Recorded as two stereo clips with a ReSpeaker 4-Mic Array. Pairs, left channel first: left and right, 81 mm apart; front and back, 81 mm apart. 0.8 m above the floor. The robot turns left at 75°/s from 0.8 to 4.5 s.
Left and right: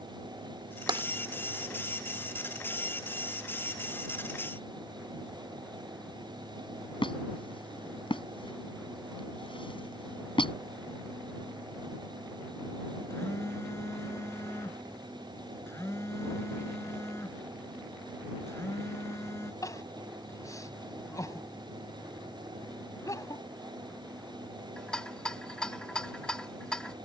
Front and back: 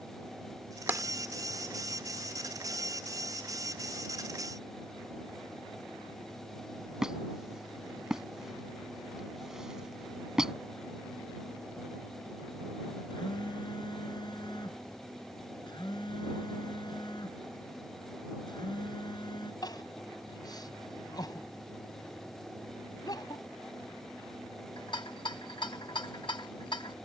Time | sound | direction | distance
0.9 | tapping | 115° right | ?
7.0 | a squeak | 95° left | ?
13.1 | a phone buzzing | 30° left | ?
19.6 | crying | 40° left | ?
24.8 | a rattle | 10° left | ?